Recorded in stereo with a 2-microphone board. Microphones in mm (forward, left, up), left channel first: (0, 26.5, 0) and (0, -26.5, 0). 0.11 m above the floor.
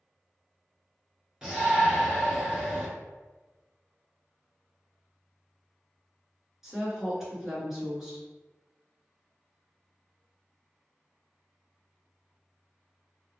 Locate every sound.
1.4 s a shout: 15° right (ahead or behind), 1.2 m
6.6 s a woman speaking: 10° right (ahead or behind), 1.1 m